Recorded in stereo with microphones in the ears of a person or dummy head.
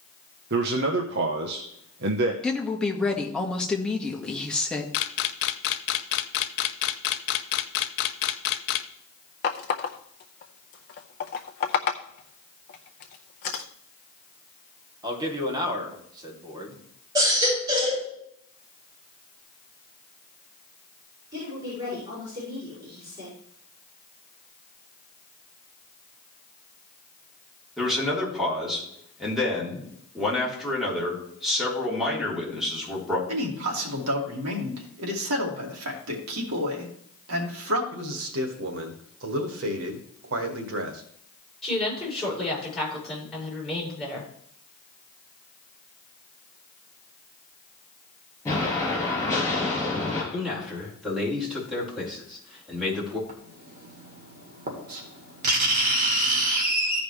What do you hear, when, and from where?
0.5 s a man speaking: 60° right (ahead or behind), 0.9 m
2.4 s a woman speaking: 5° left (ahead or behind), 1.6 m
4.9 s a camera shutter: 65° left (ahead or behind), 0.6 m
9.4 s a running tap: 50° left (ahead or behind), 0.6 m
15.0 s a man speaking: 25° right (ahead or behind), 2.5 m
17.1 s a baby crying: 25° right (ahead or behind), 5 m
21.3 s a woman speaking: 25° right (ahead or behind), 6 m
27.8 s a man speaking: 5° right (ahead or behind), 3.5 m
33.3 s a man speaking: 85° right, 2.5 m
37.9 s a man speaking: 70° right (ahead or behind), 1.7 m
41.6 s a woman speaking: centre (ahead or behind), 6 m
48.5 s an explosion: 15° left (ahead or behind), 6.5 m
50.3 s a man speaking: 5° right (ahead or behind), 4.5 m
53.3 s writing: 50° right (ahead or behind), 1.8 m